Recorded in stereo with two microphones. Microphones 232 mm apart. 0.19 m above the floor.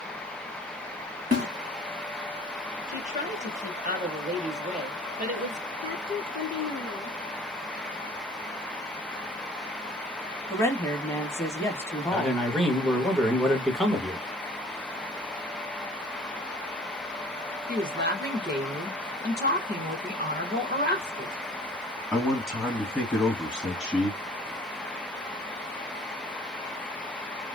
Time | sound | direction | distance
1.3 | a snare drum | 35° right (ahead or behind) | 2.5 m
2.9 | a woman speaking | 35° right (ahead or behind) | 2.5 m
5.8 | a woman speaking | 40° right (ahead or behind) | 1.8 m
10.5 | a woman speaking | 10° left (ahead or behind) | 1.1 m
12.1 | a man speaking | centre (ahead or behind) | 1.4 m
17.7 | a woman speaking | 45° right (ahead or behind) | 1.4 m
22.1 | a man speaking | 5° right (ahead or behind) | 1.9 m